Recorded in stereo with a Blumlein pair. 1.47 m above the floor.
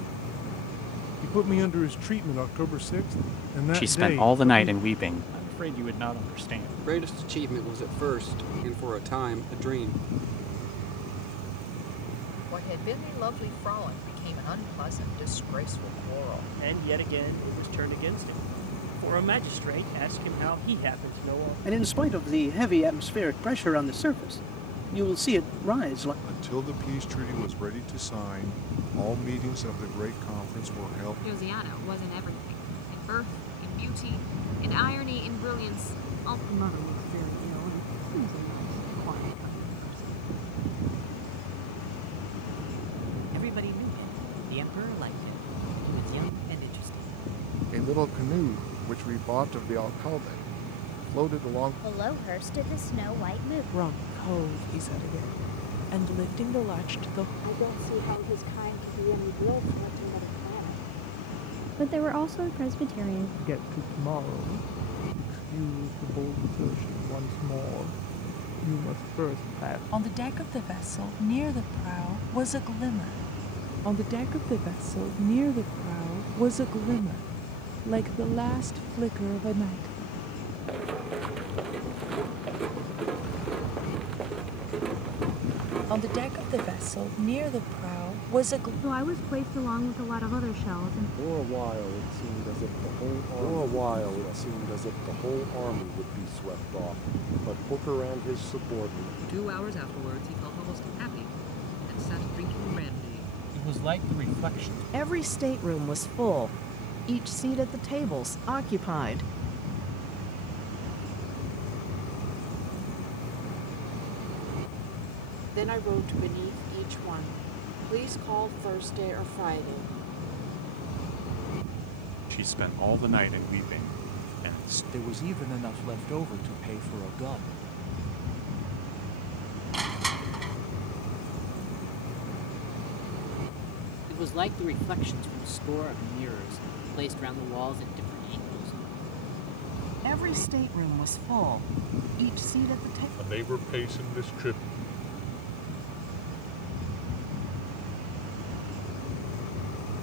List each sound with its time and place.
1.2 s a man speaking: 35° left
3.7 s a man speaking: 10° left
5.3 s a man speaking: 30° right
6.8 s a man speaking: 30° right
12.5 s a woman speaking: 55° left
16.6 s a man speaking: 65° right
21.6 s a man speaking: straight ahead
26.2 s a man speaking: 10° left
31.2 s a woman speaking: 50° left
36.5 s a woman speaking: 55° right
43.3 s a man speaking: 65° right
47.7 s a man speaking: 40° right
51.8 s a woman speaking: 50° left
53.7 s a woman speaking: 45° left
57.4 s a woman speaking: 65° left
61.8 s a woman speaking: 20° right
63.4 s a woman speaking: 30° left
69.9 s a woman speaking: 20° left
73.8 s a woman speaking: 15° right
80.7 s running footsteps: 20° right
85.9 s a woman speaking: 25° right
88.8 s a woman speaking: 10° left
91.2 s a man speaking: 20° right
93.4 s a man speaking: 10° right
99.2 s a man speaking: 25° left
103.5 s a man speaking: 35° right
104.9 s a woman speaking: 10° right
115.5 s a woman speaking: 55° right
122.3 s a man speaking: 65° right
124.9 s a man speaking: 25° right
129.7 s crushing: 10° right
134.1 s a man speaking: 45° left
140.0 s a woman speaking: 65° right
143.2 s a man speaking: 15° left